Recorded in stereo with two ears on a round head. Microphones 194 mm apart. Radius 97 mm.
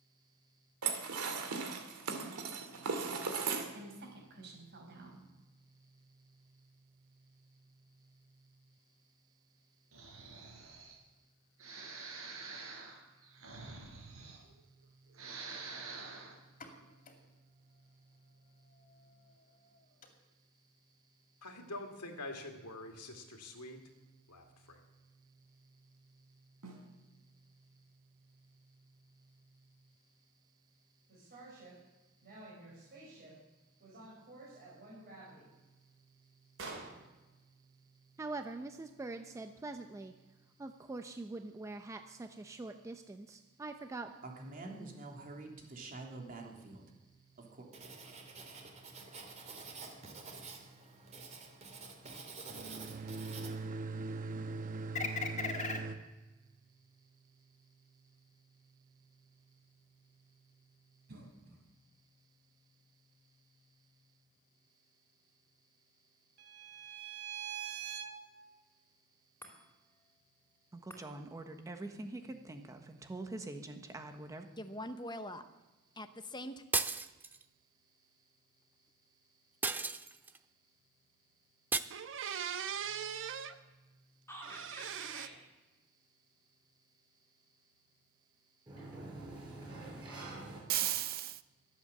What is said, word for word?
And the second cushion fell down. I don't think I should worry, Sister Sweet, laughed Fred. The starship, now a mere spaceship, was on course at one gravity. However, Missus Bird said pleasantly, "Of course you wouldn't wear hats such a short distance. I forgot—" Our command was now hurried to the Shiloh battlefield. Of course. Uncle John ordered everything he could think of and told his agent to add whatever... Give one boil up. At the same time...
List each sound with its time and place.
0.8 s dishes clattering: 80° right, 2.5 m
3.7 s a woman speaking: 55° right (ahead or behind), 5 m
9.9 s snoring: 75° right (ahead or behind), 4.5 m
16.6 s a pop: 40° left (ahead or behind), 2.5 m
21.4 s a man speaking: 85° left, 2.5 m
26.6 s a snare drum: 85° right, 4.5 m
31.1 s a woman speaking: 45° right (ahead or behind), 6 m
36.6 s an explosion: 65° right (ahead or behind), 5 m
38.2 s a woman speaking: 15° right (ahead or behind), 0.7 m
44.2 s a man speaking: 40° right (ahead or behind), 3 m
47.7 s writing: 35° right (ahead or behind), 2.5 m
52.5 s a microwave: 40° right (ahead or behind), 0.8 m
55.0 s a bird: 35° left (ahead or behind), 1.6 m
61.1 s a cough: 50° right (ahead or behind), 6.5 m
66.4 s a violin: 50° right (ahead or behind), 1.4 m
69.4 s a chime: 10° left (ahead or behind), 3 m
70.7 s a woman speaking: 15° right (ahead or behind), 1.4 m
74.6 s a woman speaking: 20° left (ahead or behind), 0.8 m
76.7 s breaking glass: 10° right (ahead or behind), 0.6 m
81.9 s a squeak: 65° right (ahead or behind), 0.9 m
84.3 s whispering: 10° left (ahead or behind), 2.5 m
88.7 s a sliding door: 20° right (ahead or behind), 7 m
90.7 s frying: 45° right (ahead or behind), 0.5 m